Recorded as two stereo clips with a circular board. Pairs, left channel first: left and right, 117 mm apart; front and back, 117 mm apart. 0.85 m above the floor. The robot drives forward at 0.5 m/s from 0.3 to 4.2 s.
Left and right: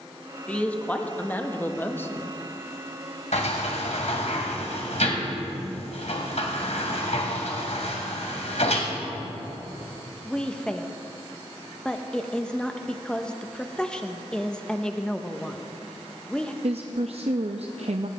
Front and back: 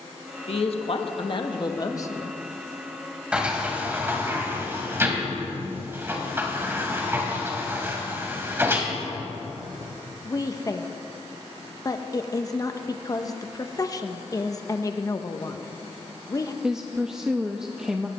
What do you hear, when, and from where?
0.5 s a man speaking: 15° left, 1.4 m; by 2.3 s 45° left, 0.8 m
3.3 s a sliding door: 100° left, 2 m; by 8.9 s 110° left, 2.5 m
10.2 s a woman speaking: 15° left, 0.7 m
16.6 s a woman speaking: 95° right, 0.6 m